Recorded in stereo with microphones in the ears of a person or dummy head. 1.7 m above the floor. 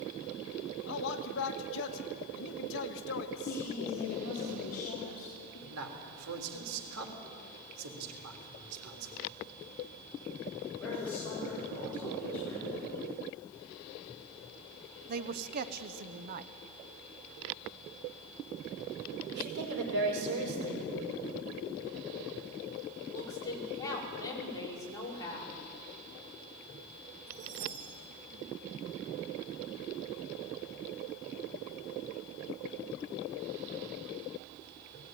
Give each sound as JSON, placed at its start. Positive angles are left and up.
{"t": 0.9, "sound": "a man speaking", "side_deg": 70, "distance_m": 1.9}
{"t": 3.4, "sound": "a woman speaking", "side_deg": 55, "distance_m": 4.0}
{"t": 5.7, "sound": "a man speaking", "side_deg": -85, "distance_m": 3.5}
{"t": 10.8, "sound": "a man speaking", "side_deg": 15, "distance_m": 10.0}
{"t": 15.1, "sound": "a man speaking", "side_deg": -50, "distance_m": 0.9}
{"t": 19.3, "sound": "a woman speaking", "side_deg": -60, "distance_m": 5.0}
{"t": 23.1, "sound": "a woman speaking", "side_deg": 25, "distance_m": 5.0}
{"t": 27.3, "sound": "a whoosh", "side_deg": -45, "distance_m": 1.9}